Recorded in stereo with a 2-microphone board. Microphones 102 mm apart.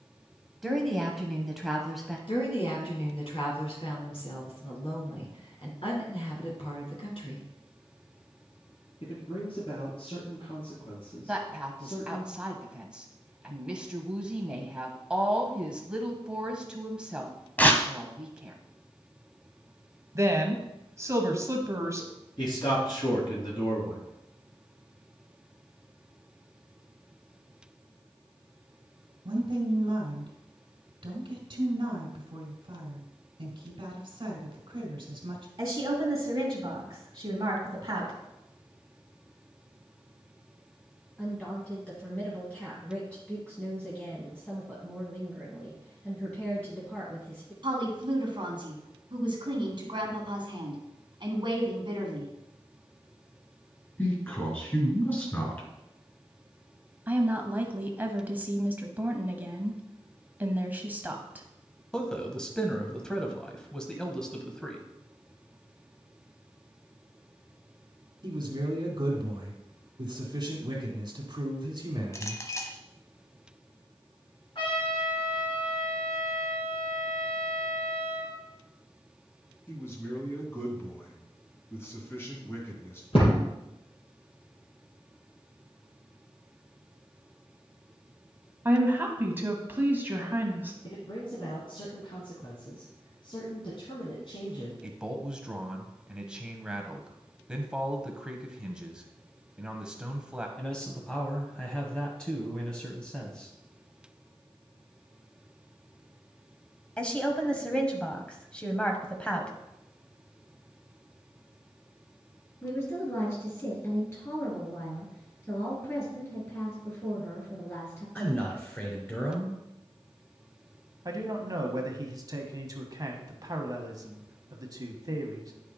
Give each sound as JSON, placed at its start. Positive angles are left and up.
{"t": 0.6, "sound": "a woman speaking", "side_deg": 0, "distance_m": 1.0}
{"t": 2.3, "sound": "a woman speaking", "side_deg": 65, "distance_m": 3.0}
{"t": 9.0, "sound": "a man speaking", "side_deg": 65, "distance_m": 4.5}
{"t": 11.3, "sound": "a woman speaking", "side_deg": -10, "distance_m": 1.2}
{"t": 17.6, "sound": "tearing paper", "side_deg": 15, "distance_m": 0.8}
{"t": 20.1, "sound": "a woman speaking", "side_deg": -30, "distance_m": 1.0}
{"t": 22.4, "sound": "a man speaking", "side_deg": 45, "distance_m": 3.0}
{"t": 29.2, "sound": "a woman speaking", "side_deg": -50, "distance_m": 2.0}
{"t": 35.6, "sound": "a woman speaking", "side_deg": -35, "distance_m": 2.0}
{"t": 41.2, "sound": "a woman speaking", "side_deg": 10, "distance_m": 1.7}
{"t": 47.6, "sound": "a woman speaking", "side_deg": -50, "distance_m": 2.0}
{"t": 54.0, "sound": "a man speaking", "side_deg": 20, "distance_m": 3.0}
{"t": 57.1, "sound": "a woman speaking", "side_deg": -15, "distance_m": 1.0}
{"t": 61.9, "sound": "a man speaking", "side_deg": 5, "distance_m": 0.9}
{"t": 68.2, "sound": "a man speaking", "side_deg": -45, "distance_m": 2.0}
{"t": 72.1, "sound": "a clink", "side_deg": 30, "distance_m": 0.9}
{"t": 74.5, "sound": "a trumpet", "side_deg": 60, "distance_m": 3.0}
{"t": 79.7, "sound": "a man speaking", "side_deg": 25, "distance_m": 2.0}
{"t": 83.1, "sound": "a thud", "side_deg": 60, "distance_m": 3.0}
{"t": 88.7, "sound": "a woman speaking", "side_deg": -20, "distance_m": 1.4}
{"t": 90.8, "sound": "a man speaking", "side_deg": 55, "distance_m": 1.7}
{"t": 94.8, "sound": "a man speaking", "side_deg": -10, "distance_m": 1.0}
{"t": 100.6, "sound": "a man speaking", "side_deg": 10, "distance_m": 1.3}
{"t": 107.0, "sound": "a woman speaking", "side_deg": 10, "distance_m": 1.0}
{"t": 112.6, "sound": "a woman speaking", "side_deg": 25, "distance_m": 4.0}
{"t": 118.2, "sound": "a man speaking", "side_deg": 20, "distance_m": 2.5}
{"t": 121.0, "sound": "a man speaking", "side_deg": -40, "distance_m": 1.3}